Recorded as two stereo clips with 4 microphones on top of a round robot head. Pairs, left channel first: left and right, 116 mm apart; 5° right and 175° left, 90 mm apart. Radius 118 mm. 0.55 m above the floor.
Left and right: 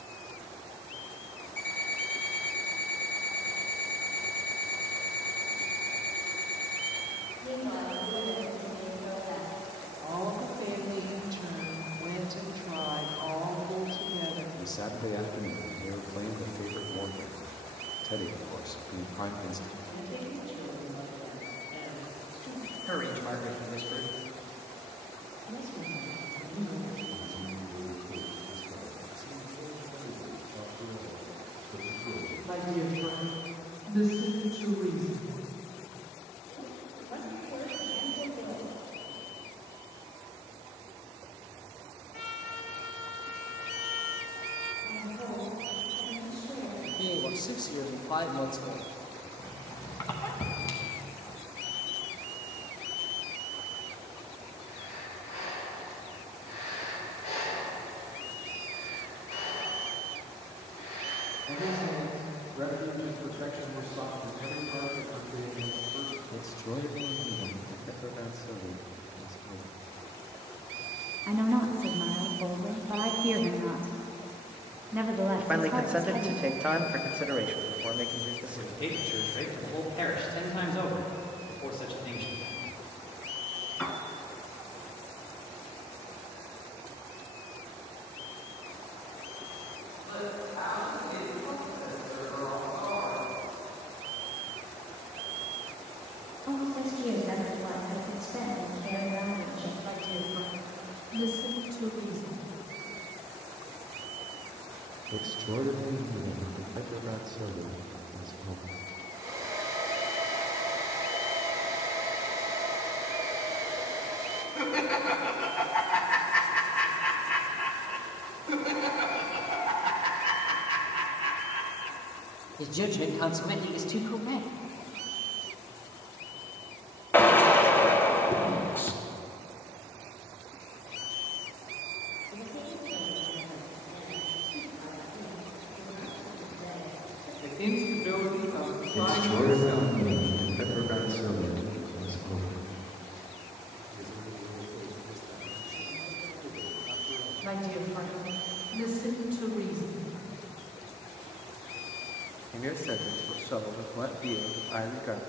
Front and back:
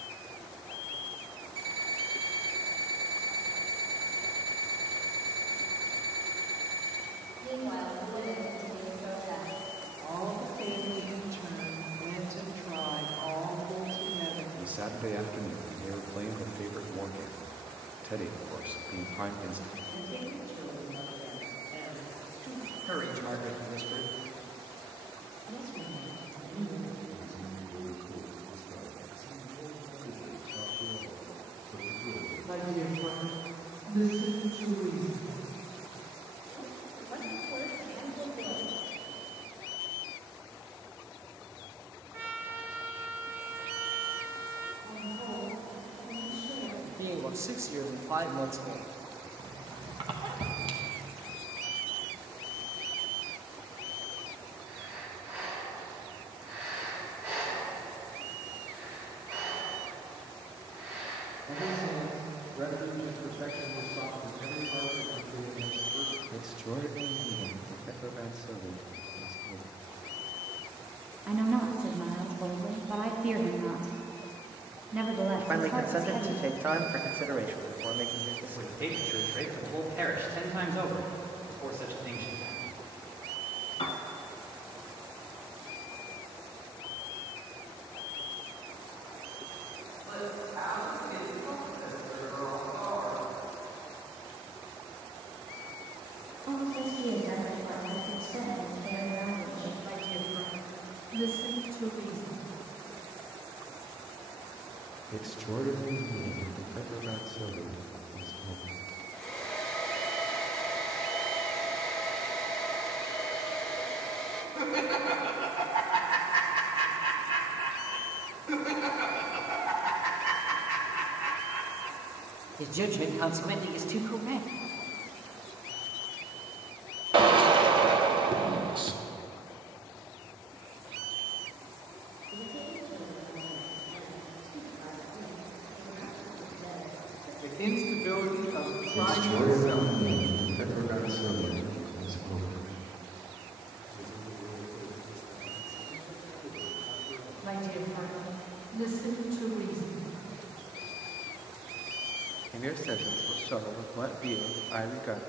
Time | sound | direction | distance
1.6 | an alarm clock | 160° left | 3.5 m
7.4 | a woman speaking | 135° left | 3.5 m
10.0 | a woman speaking | 135° right | 1.1 m
14.5 | a man speaking | 115° left | 0.8 m
19.9 | a woman speaking | 120° left | 3.5 m
22.8 | a man speaking | 155° left | 1.4 m
25.5 | a woman speaking | 155° right | 2.5 m
27.1 | a man speaking | 125° right | 1.6 m
32.4 | a woman speaking | 175° right | 1.9 m
36.5 | a woman speaking | 115° left | 3 m
42.1 | a trumpet | 105° left | 0.5 m
44.8 | a woman speaking | 165° left | 3 m
46.9 | a man speaking | 130° left | 0.8 m
49.4 | a squeak | 150° left | 0.8 m
54.7 | breathing | 110° left | 2.0 m
61.5 | a man speaking | 155° right | 1.9 m
66.3 | a man speaking | 100° left | 0.9 m
71.3 | a woman speaking | 125° right | 0.8 m
75.4 | a man speaking | 155° right | 0.7 m
78.5 | a man speaking | 120° left | 1.9 m
83.8 | a piano | 15° left | 1.0 m
90.0 | a woman speaking | 125° left | 3.5 m
96.5 | a woman speaking | 175° right | 1.7 m
99.8 | a woman speaking | 125° right | 1.8 m
105.1 | a man speaking | 100° right | 0.8 m
108.9 | a hair dryer | 80° right | 1.1 m
114.5 | laughter | 170° left | 2.0 m
118.5 | laughter | 125° right | 1.8 m
122.6 | a man speaking | 125° left | 0.9 m
127.1 | a drill | 160° left | 0.7 m
132.3 | a woman speaking | 145° left | 3 m
137.4 | a man speaking | 50° left | 1.5 m
138.9 | a man speaking | 160° left | 1.7 m
143.9 | a man speaking | 140° right | 1.4 m
147.4 | a woman speaking | 165° right | 2.5 m
152.5 | a man speaking | 55° left | 0.7 m